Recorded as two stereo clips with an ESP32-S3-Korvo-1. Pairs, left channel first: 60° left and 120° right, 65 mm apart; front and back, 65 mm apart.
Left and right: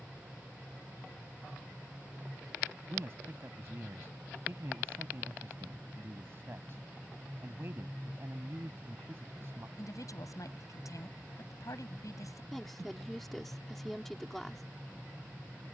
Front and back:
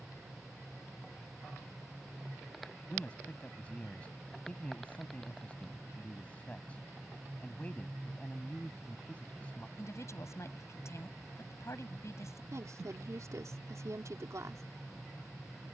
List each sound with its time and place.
2.9 s a man speaking: 70° right
9.8 s a woman speaking: 35° left
12.5 s a woman speaking: 145° left